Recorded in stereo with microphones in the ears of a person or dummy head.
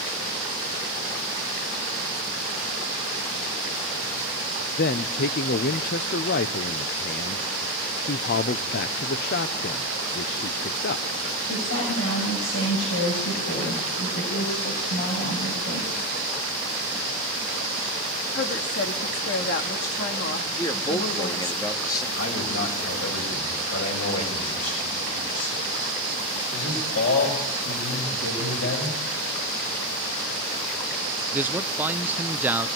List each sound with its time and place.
4.8 s a man speaking: 50° left (ahead or behind), 0.7 m
11.4 s a woman speaking: 90° left, 8.5 m
18.3 s a woman speaking: 55° left (ahead or behind), 3 m
20.6 s a man speaking: 25° left (ahead or behind), 1.8 m
22.2 s a man speaking: 80° left, 8 m
26.5 s a man speaking: 70° left (ahead or behind), 5.5 m
31.3 s a man speaking: 5° right (ahead or behind), 0.7 m